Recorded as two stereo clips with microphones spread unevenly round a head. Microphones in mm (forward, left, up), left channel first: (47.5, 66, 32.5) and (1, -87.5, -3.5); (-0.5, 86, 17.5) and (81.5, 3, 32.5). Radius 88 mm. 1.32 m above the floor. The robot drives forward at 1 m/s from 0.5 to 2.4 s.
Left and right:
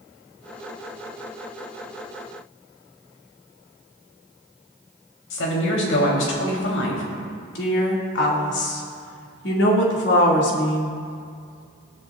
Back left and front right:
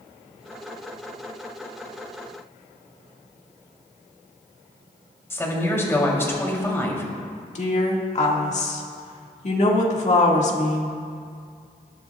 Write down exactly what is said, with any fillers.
Seven years ago, I was twenty-five. Dear Alice, you know what the flowers mean.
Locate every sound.
5.3 s a woman speaking: 65° left, 3.5 m
7.5 s a woman speaking: 110° left, 2 m